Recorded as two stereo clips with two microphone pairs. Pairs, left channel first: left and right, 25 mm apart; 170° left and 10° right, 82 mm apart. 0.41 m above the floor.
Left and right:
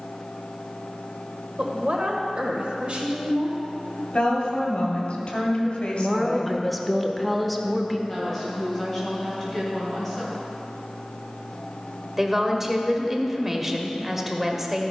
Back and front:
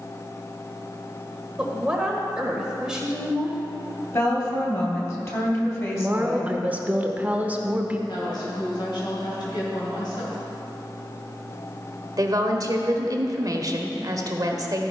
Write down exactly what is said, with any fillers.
But what on earth was she doing there? Belle, for a moment, turned her face Tomorrow away. I must build a palace more beautiful. Now I suppose I shall have to get one myself. They volunteered little information as to whence they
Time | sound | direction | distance
1.6 | a woman speaking | 85° right | 1.5 m
4.1 | a woman speaking | 120° left | 2.5 m
6.0 | a woman speaking | 5° right | 0.8 m
8.1 | a woman speaking | 165° left | 2.5 m
12.2 | a woman speaking | 25° right | 1.1 m